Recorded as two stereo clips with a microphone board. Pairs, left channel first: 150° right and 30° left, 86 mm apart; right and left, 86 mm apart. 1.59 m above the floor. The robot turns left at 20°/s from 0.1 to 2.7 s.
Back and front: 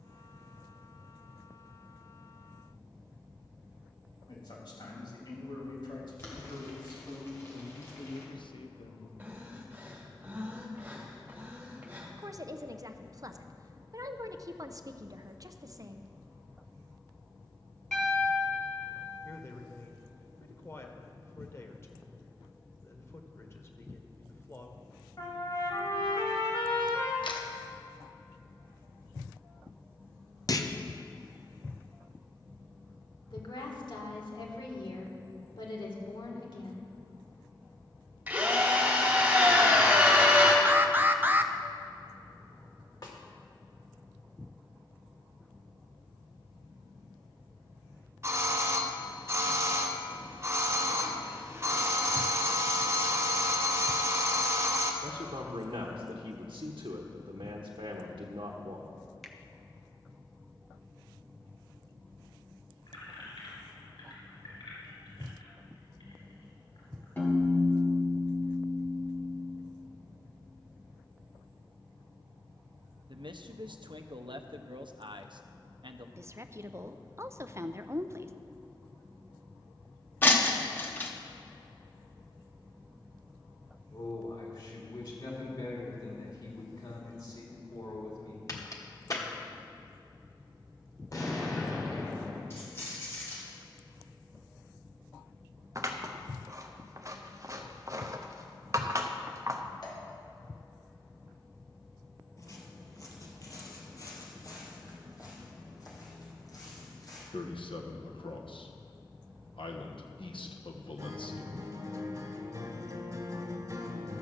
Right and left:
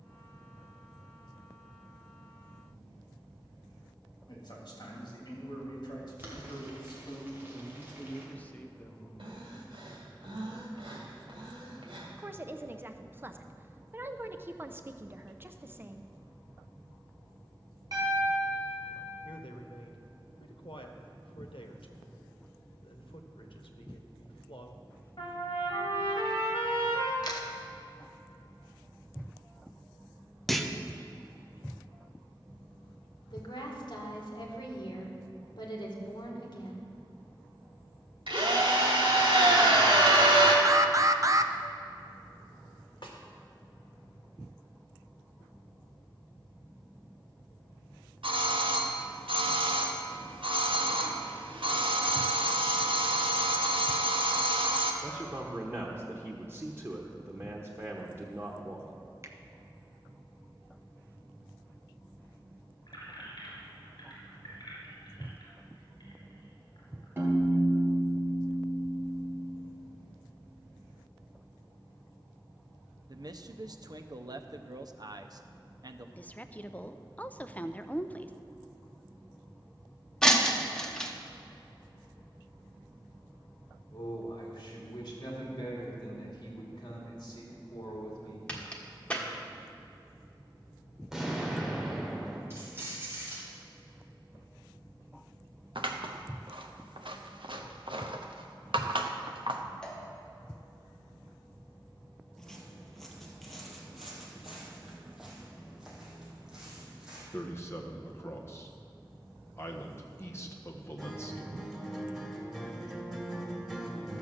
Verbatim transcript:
At such times, the angler may try to temper his spoon or use the way to save the hook. Of course, it isn't exactly pleasant, but I'm going to keep on speaking to her just the same. Here they remain, pretty quiet for a day or two. Then footbridges begin to flog. The grass dies every year, but it is born again. Fletcher Bumper announced that he would see to it that the man's family did not walk. The mischievous twinkle left the girl's eyes, and the disreputable also found their own place. Oh, I should wish nothing better than that he would come and seek quarrel with me. thirty-seven across. Island east of Valencia.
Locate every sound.
4.3 s a man speaking: 125° right, 3 m
6.2 s boiling: 155° left, 2.5 m
7.5 s a man speaking: 160° right, 0.9 m
9.2 s breathing: 105° left, 2.5 m
12.2 s a woman speaking: 35° left, 0.6 m
17.9 s a piano: 125° left, 3 m
19.2 s a man speaking: 90° right, 1.3 m
25.2 s a trumpet: 115° right, 2 m
27.2 s a camera shutter: 130° right, 1.1 m
30.5 s a clunk: straight behind, 0.7 m
33.3 s a woman speaking: 120° right, 2 m
38.3 s a drill: 105° left, 2.5 m
40.6 s an alarm: 85° left, 0.5 m
43.0 s a snare drum: 115° right, 1.8 m
48.2 s a doorbell: 90° left, 1.0 m
55.0 s a man speaking: 25° left, 1.1 m
59.2 s a finger snap: 125° left, 0.8 m
62.9 s keys jangling: 125° right, 4.5 m
67.2 s a piano: 150° left, 2.5 m
73.1 s a man speaking: 50° left, 0.7 m
76.2 s a woman speaking: 20° right, 0.5 m
80.2 s breaking glass: 160° right, 1.1 m
83.9 s a man speaking: 125° right, 2.5 m
88.5 s a crack: 155° right, 1.4 m
91.1 s an explosion: 175° left, 2.5 m
92.5 s keys jangling: 150° left, 4.5 m
95.8 s scissors: 85° left, 0.9 m
99.8 s dripping: 170° right, 2.5 m
102.4 s footsteps: 170° right, 2 m; by 107.2 s 170° left, 4 m
107.3 s a man speaking: 150° right, 1.3 m
111.0 s a guitar: 5° left, 1.7 m